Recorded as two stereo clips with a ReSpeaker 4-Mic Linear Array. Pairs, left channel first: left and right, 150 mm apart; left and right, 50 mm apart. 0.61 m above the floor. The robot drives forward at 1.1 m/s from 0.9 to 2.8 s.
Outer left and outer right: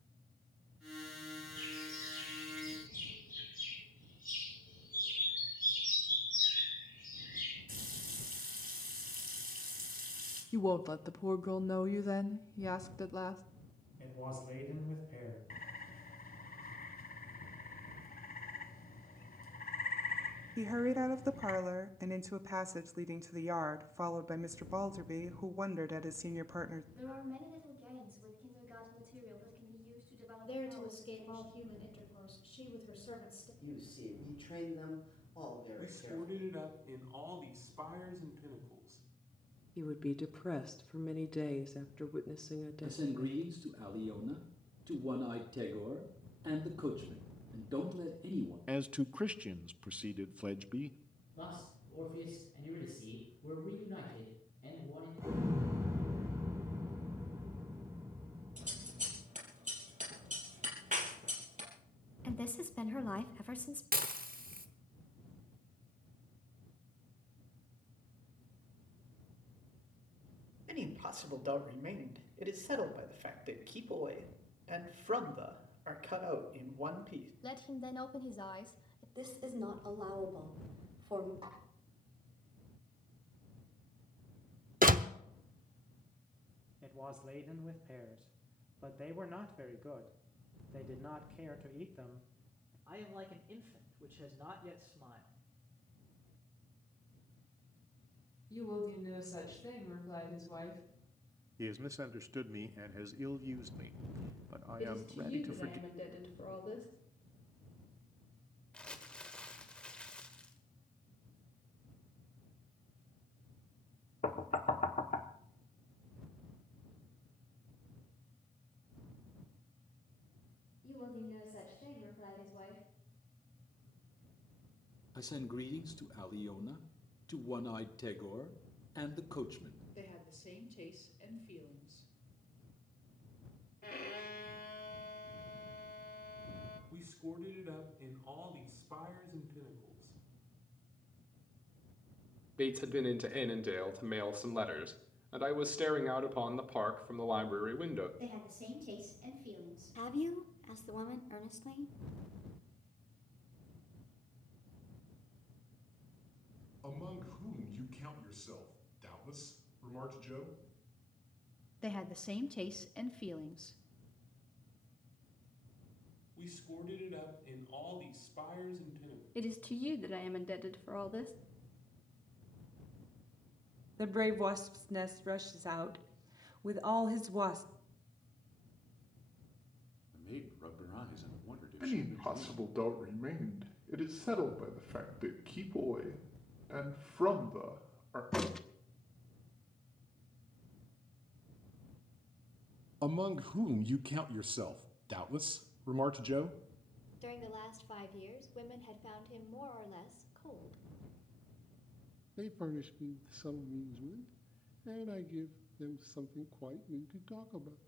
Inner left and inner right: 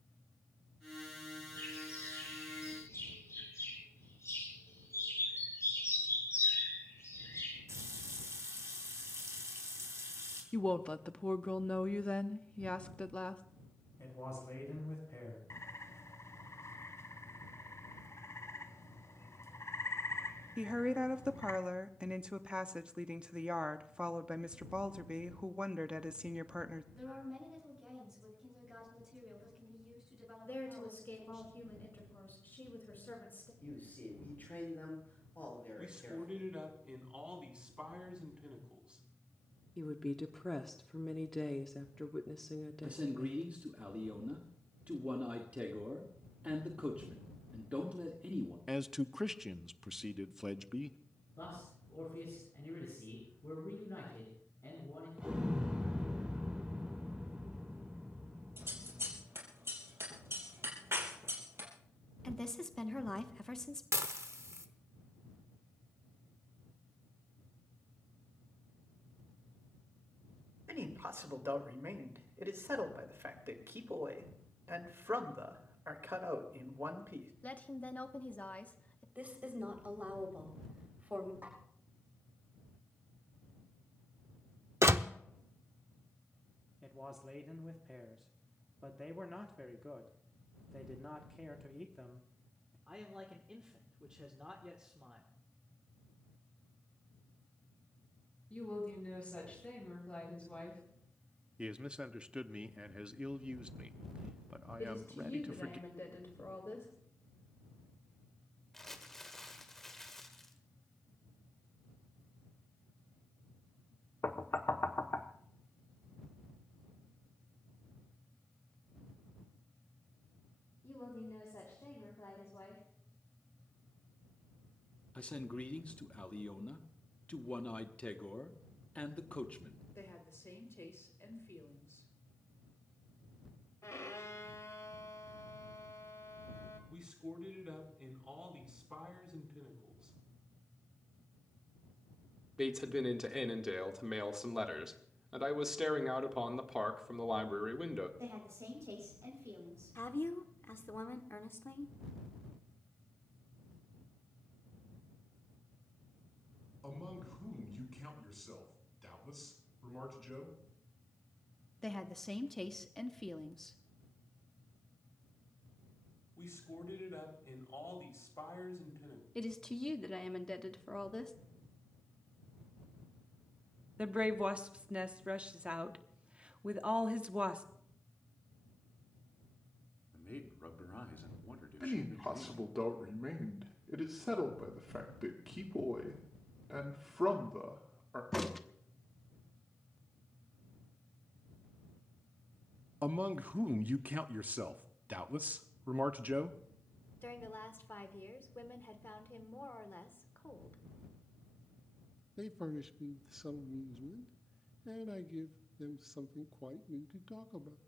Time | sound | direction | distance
1.6 | a bird | 60° left (ahead or behind) | 9.5 m
7.7 | a running tap | 75° right (ahead or behind) | 3.5 m
10.5 | a woman speaking | 25° left (ahead or behind) | 0.6 m
14.0 | a man speaking | 70° left (ahead or behind) | 6 m
15.5 | a bird | 80° left | 1.4 m
20.6 | a woman speaking | 20° right (ahead or behind) | 0.6 m
26.9 | a woman speaking | 10° right (ahead or behind) | 7.5 m
30.4 | a woman speaking | 40° left (ahead or behind) | 6 m
33.6 | a man speaking | 35° left (ahead or behind) | 10 m
35.8 | a man speaking | 20° right (ahead or behind) | 4.5 m
39.8 | a woman speaking | 5° left (ahead or behind) | 0.8 m
42.8 | a man speaking | 30° right (ahead or behind) | 1.7 m
48.7 | a man speaking | 10° right (ahead or behind) | 0.6 m
51.4 | a man speaking | 70° left (ahead or behind) | 8 m
55.2 | an explosion | 20° right (ahead or behind) | 6.5 m
58.6 | scissors | 55° right (ahead or behind) | 4 m
60.9 | a clap | 60° right (ahead or behind) | 1.8 m
62.2 | a woman speaking | 10° left (ahead or behind) | 1.1 m
63.9 | dishes clattering | 75° right (ahead or behind) | 1.0 m
70.7 | a man speaking | 60° right (ahead or behind) | 2 m
77.4 | a woman speaking | 30° left (ahead or behind) | 1.1 m
79.2 | a woman speaking | 30° right (ahead or behind) | 3.5 m
81.4 | a snare drum | 35° right (ahead or behind) | 9.5 m
84.8 | a door slam | 70° right (ahead or behind) | 0.8 m
86.8 | a man speaking | 10° right (ahead or behind) | 1.1 m
92.9 | a man speaking | 15° right (ahead or behind) | 1.5 m
98.5 | a woman speaking | 25° left (ahead or behind) | 9.5 m
101.6 | a man speaking | 20° right (ahead or behind) | 0.7 m
104.8 | a woman speaking | 55° left (ahead or behind) | 2.5 m
108.7 | crumpling | 5° left (ahead or behind) | 1.8 m
114.2 | knocking | 55° left (ahead or behind) | 1.1 m
120.8 | a woman speaking | 65° left (ahead or behind) | 4 m
125.2 | a man speaking | 25° left (ahead or behind) | 1.1 m
129.9 | a woman speaking | 60° left (ahead or behind) | 3 m
133.8 | a violin | 85° left | 1.3 m
136.9 | a man speaking | 15° right (ahead or behind) | 5 m
142.6 | a man speaking | 10° right (ahead or behind) | 1.6 m
148.2 | a woman speaking | 75° right (ahead or behind) | 4 m
149.9 | a woman speaking | 50° left (ahead or behind) | 1.2 m
156.8 | a man speaking | 5° left (ahead or behind) | 6 m
161.8 | a woman speaking | 5° left (ahead or behind) | 0.8 m
166.4 | a man speaking | 75° left (ahead or behind) | 3.5 m
169.3 | a woman speaking | 10° left (ahead or behind) | 1.3 m
174.0 | a woman speaking | 25° right (ahead or behind) | 1.1 m
180.1 | a man speaking | 40° left (ahead or behind) | 1.8 m
181.8 | a man speaking | 5° right (ahead or behind) | 1.4 m
188.3 | a crack | 5° left (ahead or behind) | 1.0 m
193.0 | a man speaking | 35° right (ahead or behind) | 0.7 m
197.2 | a woman speaking | 45° left (ahead or behind) | 1.4 m
202.4 | a man speaking | 10° right (ahead or behind) | 0.7 m